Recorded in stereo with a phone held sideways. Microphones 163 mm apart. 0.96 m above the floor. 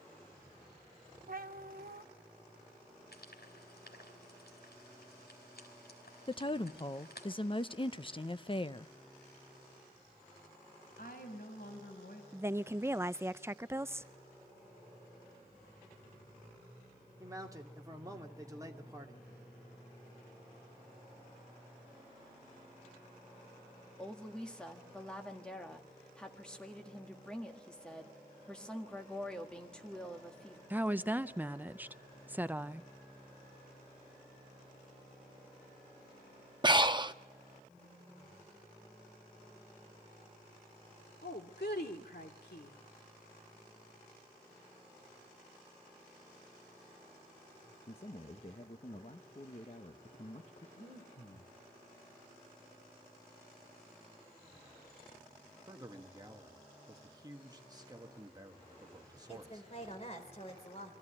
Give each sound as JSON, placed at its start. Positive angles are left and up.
{"t": 1.3, "sound": "a cat meowing", "side_deg": -65, "distance_m": 0.8}
{"t": 3.1, "sound": "frying", "side_deg": 90, "distance_m": 4.5}
{"t": 6.3, "sound": "a woman speaking", "side_deg": 30, "distance_m": 0.5}
{"t": 11.0, "sound": "a woman speaking", "side_deg": 65, "distance_m": 5.0}
{"t": 12.3, "sound": "a woman speaking", "side_deg": -15, "distance_m": 0.5}
{"t": 17.2, "sound": "a man speaking", "side_deg": -20, "distance_m": 2.5}
{"t": 24.0, "sound": "a woman speaking", "side_deg": 5, "distance_m": 1.7}
{"t": 30.7, "sound": "a woman speaking", "side_deg": -10, "distance_m": 0.5}
{"t": 36.6, "sound": "breathing", "side_deg": -30, "distance_m": 0.6}
{"t": 41.2, "sound": "a woman speaking", "side_deg": 85, "distance_m": 2.0}
{"t": 47.9, "sound": "a man speaking", "side_deg": 40, "distance_m": 0.9}
{"t": 50.8, "sound": "breathing", "side_deg": 60, "distance_m": 5.5}
{"t": 55.7, "sound": "a man speaking", "side_deg": -25, "distance_m": 1.4}
{"t": 59.3, "sound": "a woman speaking", "side_deg": 40, "distance_m": 4.0}